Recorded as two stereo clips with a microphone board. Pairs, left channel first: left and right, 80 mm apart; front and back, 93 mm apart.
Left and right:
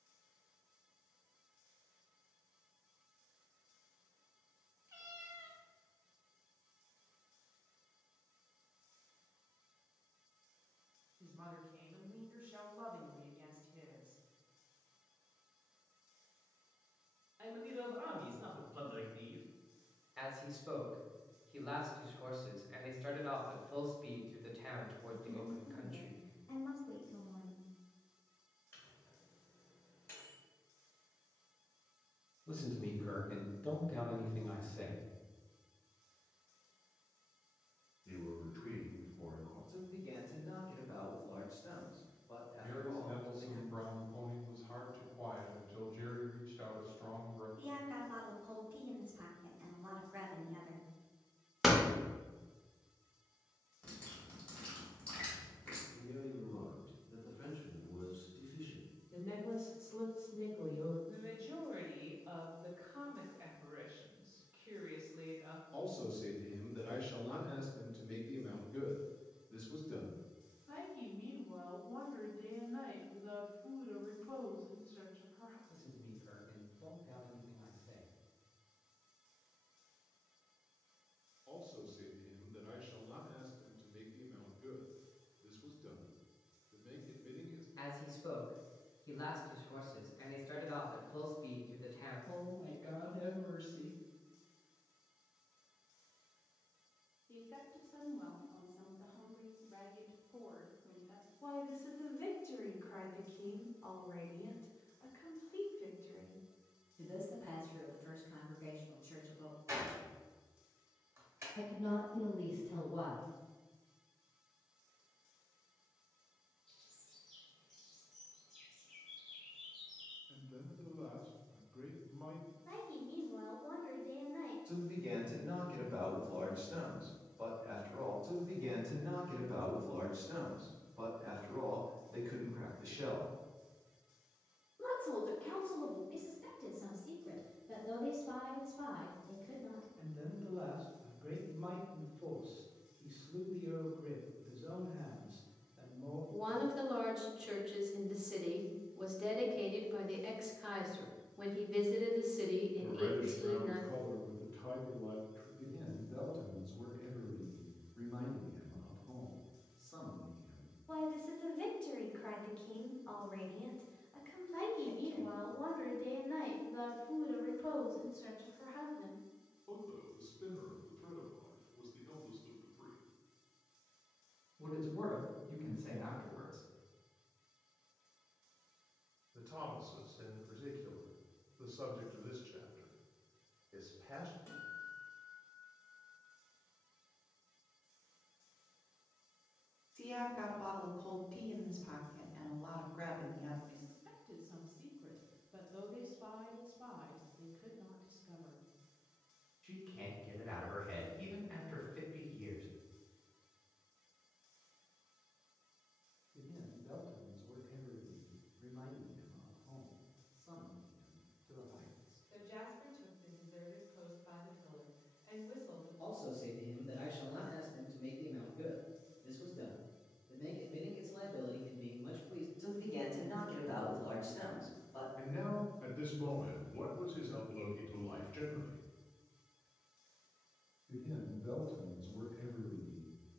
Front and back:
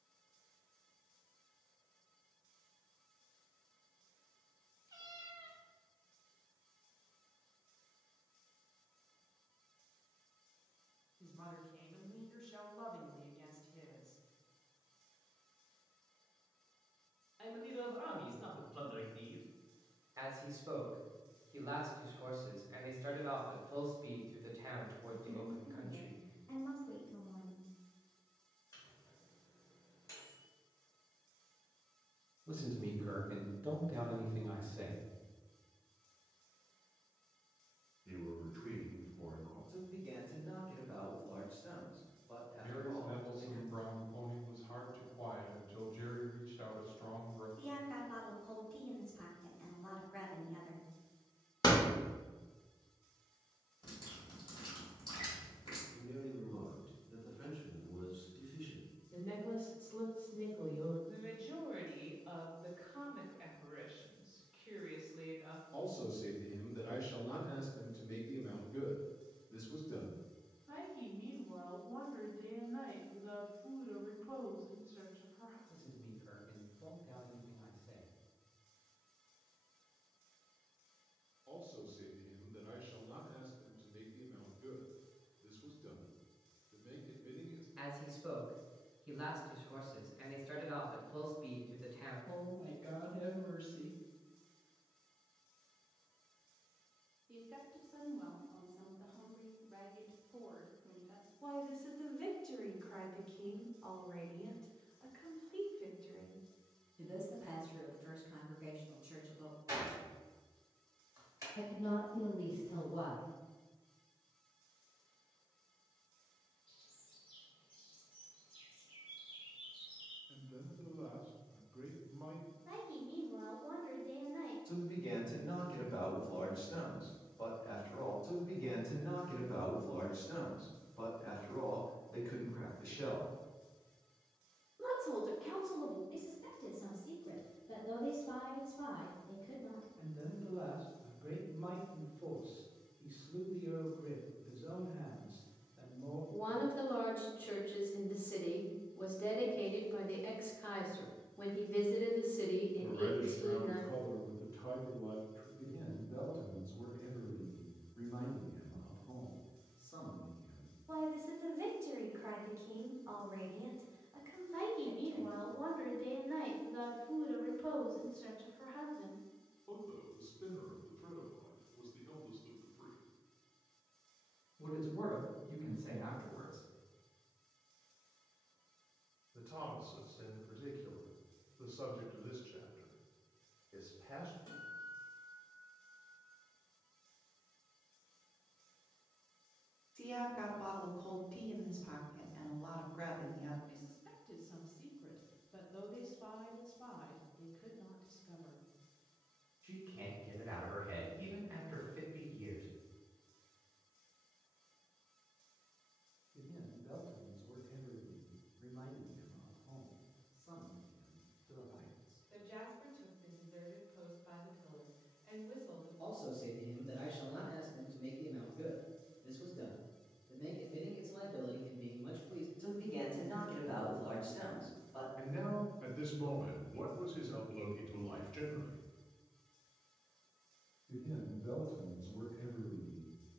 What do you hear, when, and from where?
4.9 s a cat meowing: 140° right, 0.7 m
11.2 s a woman speaking: 75° right, 0.8 m
17.4 s a man speaking: 100° right, 1.0 m
20.2 s a man speaking: 175° right, 0.8 m
25.1 s a woman speaking: 60° left, 1.9 m
28.7 s a microwave: 40° left, 1.3 m
32.5 s a man speaking: 135° left, 0.9 m
38.0 s a man speaking: 90° left, 1.6 m
39.7 s a man speaking: 65° left, 1.5 m
42.6 s a man speaking: 25° left, 1.7 m
47.6 s a woman speaking: 70° right, 0.8 m
51.6 s a door slam: 5° right, 0.6 m
53.8 s dripping: 25° left, 1.5 m
55.9 s a man speaking: 90° left, 1.7 m
59.1 s a woman speaking: 60° left, 1.3 m
61.1 s a woman speaking: 105° right, 1.3 m
65.7 s a man speaking: 15° left, 1.2 m
70.7 s a woman speaking: 140° left, 1.2 m
75.7 s a man speaking: 70° left, 1.9 m
81.5 s a man speaking: 155° right, 0.7 m
87.8 s a man speaking: 95° left, 1.3 m
92.2 s a woman speaking: 55° left, 1.9 m
97.3 s a woman speaking: 100° left, 0.8 m
101.4 s a woman speaking: 75° left, 0.9 m
107.0 s a woman speaking: 110° left, 1.4 m
109.7 s a door slam: 135° right, 1.0 m
111.5 s a woman speaking: 50° left, 1.9 m
116.7 s a bird: 5° left, 1.1 m
120.3 s a man speaking: 140° left, 0.7 m
122.7 s a woman speaking: 120° left, 0.9 m
124.7 s a man speaking: 20° right, 1.3 m
128.2 s a man speaking: 60° right, 1.7 m
134.8 s a woman speaking: 95° left, 0.8 m
136.1 s a woman speaking: 15° left, 1.4 m
140.0 s a man speaking: 140° right, 1.0 m
146.3 s a woman speaking: 20° right, 0.7 m
152.8 s a man speaking: 35° left, 1.7 m
155.6 s a man speaking: 10° left, 1.0 m
160.9 s a woman speaking: 155° left, 0.8 m
164.5 s a woman speaking: 75° left, 1.4 m
169.7 s a man speaking: 45° left, 1.0 m
174.6 s a man speaking: 10° left, 1.7 m
179.3 s a man speaking: 115° right, 1.3 m
184.5 s a guitar: 35° left, 1.0 m
189.9 s a woman speaking: 50° left, 0.8 m
193.7 s a woman speaking: 65° right, 0.8 m
199.6 s a man speaking: 165° left, 1.3 m
206.3 s a man speaking: 10° right, 1.6 m
212.3 s a woman speaking: 70° left, 1.7 m
216.0 s a man speaking: 65° left, 1.5 m
222.6 s a man speaking: 70° left, 1.8 m
225.2 s a man speaking: 70° left, 0.9 m
230.9 s a man speaking: 20° right, 1.6 m